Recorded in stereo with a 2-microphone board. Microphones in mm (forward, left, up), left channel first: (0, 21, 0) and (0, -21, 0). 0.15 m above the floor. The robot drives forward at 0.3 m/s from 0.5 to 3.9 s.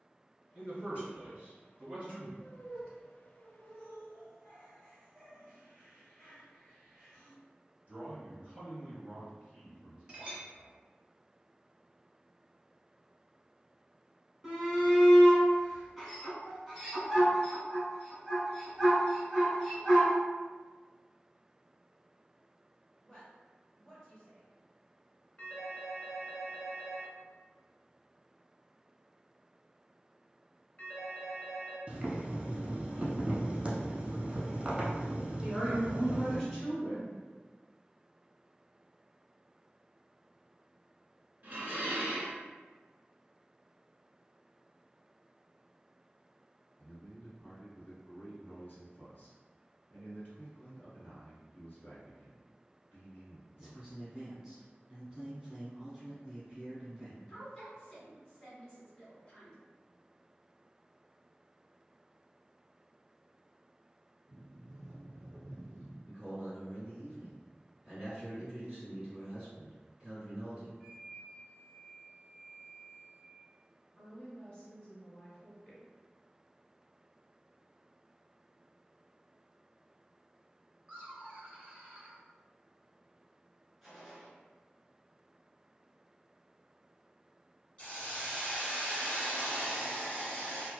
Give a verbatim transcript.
in the first place. The Western drawing a cunningly wrought key from his pocket. Well, what do you say? They are your own brother's children. The wind departed with a great noise and fuss, and in the twinkling of an eye he was back again, beaming. This was in advance, and the playing flame alternately appeared and vanished. "How's that sound?" said Missus Bill kindly. He called on her in the evening, and after introducing me to her husband, Count Rinaldi. Early lessons in the life of faith.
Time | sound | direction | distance
0.6 | a man speaking | 30° right (ahead or behind) | 1.6 m
2.4 | laughter | 10° left (ahead or behind) | 1.4 m
7.9 | a man speaking | 30° right (ahead or behind) | 2.0 m
10.1 | a clink | 25° right (ahead or behind) | 0.8 m
14.4 | a shout | 10° right (ahead or behind) | 1.2 m
23.0 | a woman speaking | 20° left (ahead or behind) | 1.0 m
25.4 | a phone ringing | 35° left (ahead or behind) | 0.8 m
31.9 | boiling | 30° right (ahead or behind) | 0.6 m
35.4 | a woman speaking | centre (ahead or behind) | 1.7 m
41.4 | dishes clattering | 35° right (ahead or behind) | 1.2 m
46.8 | a man speaking | 45° left (ahead or behind) | 1.5 m
53.6 | a man speaking | 15° right (ahead or behind) | 1.1 m
57.3 | a woman speaking | 20° left (ahead or behind) | 1.6 m
64.3 | a sliding door | 20° right (ahead or behind) | 1.3 m
66.0 | a man speaking | 20° right (ahead or behind) | 1.8 m
70.8 | a flute | 10° left (ahead or behind) | 1.7 m
74.0 | a woman speaking | 25° left (ahead or behind) | 1.1 m
80.9 | laughter | 20° right (ahead or behind) | 1.2 m
83.8 | a gunshot | 5° right (ahead or behind) | 0.8 m
87.8 | a hiss | 25° left (ahead or behind) | 0.8 m